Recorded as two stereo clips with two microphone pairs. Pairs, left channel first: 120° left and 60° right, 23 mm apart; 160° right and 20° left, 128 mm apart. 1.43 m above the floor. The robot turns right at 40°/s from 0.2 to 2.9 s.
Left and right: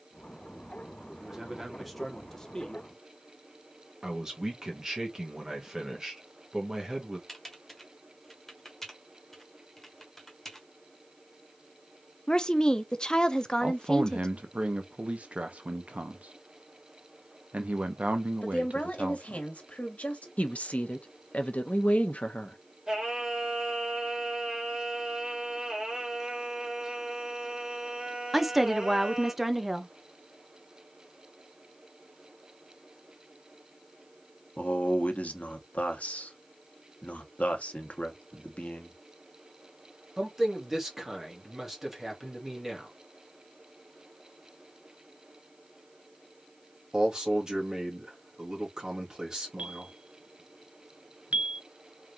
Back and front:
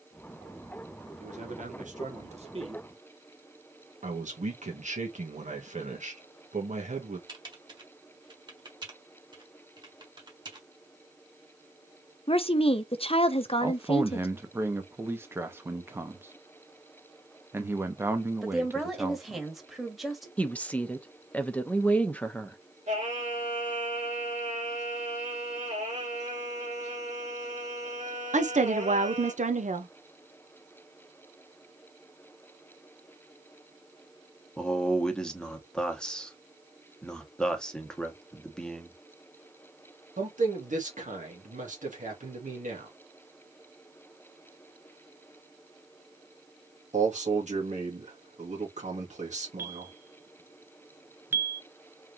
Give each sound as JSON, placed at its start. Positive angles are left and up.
{"t": 1.2, "sound": "a man speaking", "azimuth_deg": 0, "distance_m": 1.4}
{"t": 4.0, "sound": "a man speaking", "azimuth_deg": 0, "distance_m": 1.6}
{"t": 7.3, "sound": "typing on a keyboard", "azimuth_deg": 45, "distance_m": 1.3}
{"t": 12.3, "sound": "a woman speaking", "azimuth_deg": 165, "distance_m": 0.6}
{"t": 13.6, "sound": "a man speaking", "azimuth_deg": -55, "distance_m": 0.9}
{"t": 18.4, "sound": "a woman speaking", "azimuth_deg": 105, "distance_m": 1.5}
{"t": 20.4, "sound": "a woman speaking", "azimuth_deg": 120, "distance_m": 0.9}
{"t": 22.9, "sound": "singing", "azimuth_deg": 0, "distance_m": 2.5}
{"t": 28.3, "sound": "a woman speaking", "azimuth_deg": 15, "distance_m": 0.7}
{"t": 34.6, "sound": "a man speaking", "azimuth_deg": 115, "distance_m": 1.1}
{"t": 40.2, "sound": "a man speaking", "azimuth_deg": 15, "distance_m": 1.9}
{"t": 46.9, "sound": "a man speaking", "azimuth_deg": -5, "distance_m": 1.8}
{"t": 49.6, "sound": "a bell", "azimuth_deg": -55, "distance_m": 0.6}